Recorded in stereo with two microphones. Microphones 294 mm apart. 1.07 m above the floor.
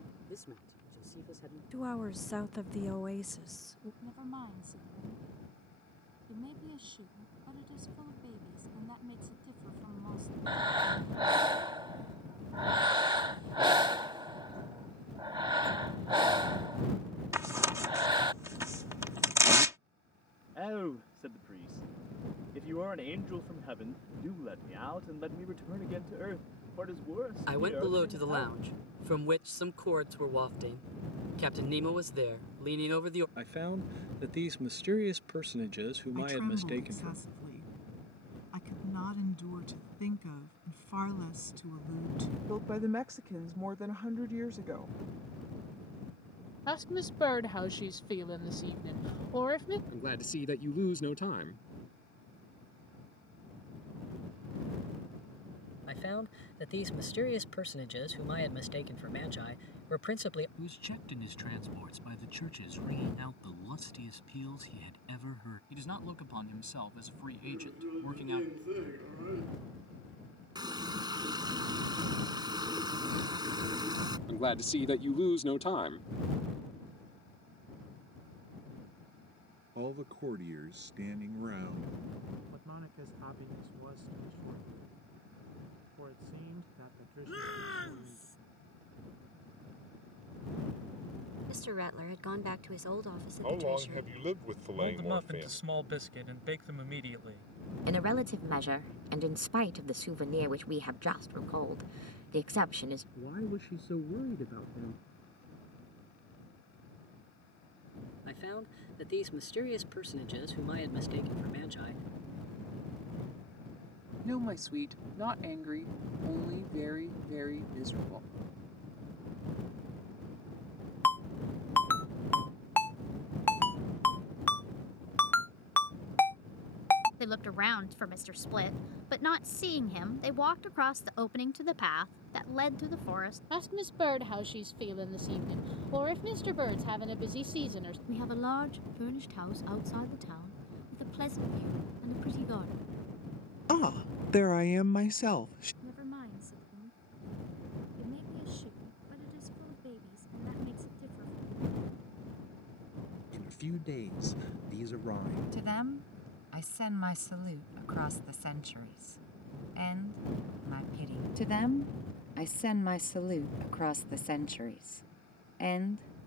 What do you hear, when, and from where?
0.3 s a man speaking: 10° left (ahead or behind)
1.7 s a woman speaking: centre (ahead or behind)
4.0 s a woman speaking: 15° right (ahead or behind)
10.5 s breathing: 15° right (ahead or behind)
17.3 s tearing paper: 10° right (ahead or behind)
20.6 s a man speaking: 5° right (ahead or behind)
27.5 s a man speaking: 75° right (ahead or behind)
33.4 s a man speaking: 35° right (ahead or behind)
36.1 s a woman speaking: 85° left
42.5 s a woman speaking: 10° right (ahead or behind)
46.7 s a woman speaking: 15° left (ahead or behind)
49.9 s a man speaking: 30° left (ahead or behind)
55.9 s a man speaking: 45° left (ahead or behind)
60.6 s a man speaking: 80° left
65.7 s a man speaking: 80° left
67.4 s a man speaking: 55° right (ahead or behind)
70.5 s a running tap: 15° right (ahead or behind)
74.3 s a man speaking: 20° left (ahead or behind)
79.8 s a man speaking: 40° right (ahead or behind)
82.5 s a man speaking: 60° right (ahead or behind)
87.3 s a shout: 50° left (ahead or behind)
91.5 s a woman speaking: 80° right
93.4 s a man speaking: 25° right (ahead or behind)
94.8 s a man speaking: 45° right (ahead or behind)
97.9 s a woman speaking: 60° right (ahead or behind)
103.2 s a woman speaking: 40° left (ahead or behind)
108.3 s a man speaking: 50° left (ahead or behind)
114.2 s a woman speaking: 10° right (ahead or behind)
121.0 s a ringtone: 5° left (ahead or behind)
127.2 s a woman speaking: 65° left (ahead or behind)
133.5 s a woman speaking: 20° right (ahead or behind)
138.1 s a woman speaking: 70° left (ahead or behind)
143.7 s a woman speaking: 30° left (ahead or behind)
145.8 s a woman speaking: 50° right (ahead or behind)
153.3 s a man speaking: 40° left (ahead or behind)
155.5 s a woman speaking: 75° right (ahead or behind)
161.4 s a woman speaking: 30° left (ahead or behind)